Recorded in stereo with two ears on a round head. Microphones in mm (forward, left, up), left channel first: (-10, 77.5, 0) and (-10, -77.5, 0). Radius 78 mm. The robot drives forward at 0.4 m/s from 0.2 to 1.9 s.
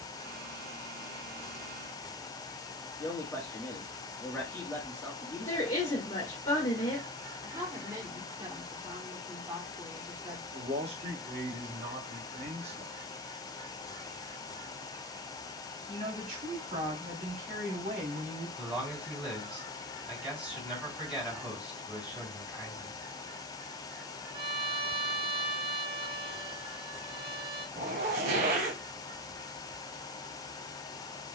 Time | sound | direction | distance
3.0 | a man speaking | 15° left (ahead or behind) | 1.0 m
5.5 | a woman speaking | 30° left (ahead or behind) | 1.4 m
7.4 | a woman speaking | 20° right (ahead or behind) | 1.8 m
10.5 | a man speaking | 35° right (ahead or behind) | 1.2 m
15.9 | a woman speaking | 50° right (ahead or behind) | 2.0 m
18.6 | a man speaking | 10° right (ahead or behind) | 3.5 m
24.3 | a violin | 30° right (ahead or behind) | 0.6 m
27.8 | a zipper | 55° right (ahead or behind) | 1.1 m